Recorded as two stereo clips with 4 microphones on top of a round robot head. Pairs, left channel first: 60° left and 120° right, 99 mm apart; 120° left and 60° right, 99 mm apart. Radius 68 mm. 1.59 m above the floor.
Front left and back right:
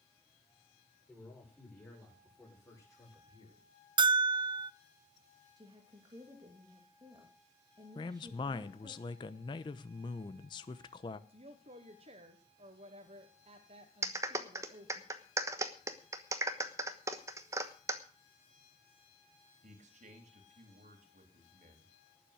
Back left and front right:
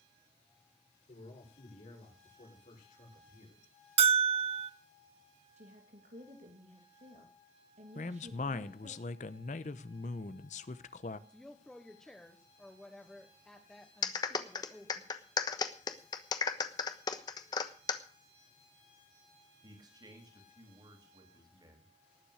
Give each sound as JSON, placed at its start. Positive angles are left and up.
{"t": 1.1, "sound": "a man speaking", "azimuth_deg": 140, "distance_m": 7.5}
{"t": 4.0, "sound": "a bell", "azimuth_deg": -80, "distance_m": 0.5}
{"t": 5.6, "sound": "a woman speaking", "azimuth_deg": -70, "distance_m": 3.0}
{"t": 8.0, "sound": "a man speaking", "azimuth_deg": 110, "distance_m": 1.0}
{"t": 11.3, "sound": "a woman speaking", "azimuth_deg": -155, "distance_m": 1.3}
{"t": 14.0, "sound": "a clap", "azimuth_deg": 175, "distance_m": 1.1}
{"t": 19.6, "sound": "a man speaking", "azimuth_deg": -110, "distance_m": 3.5}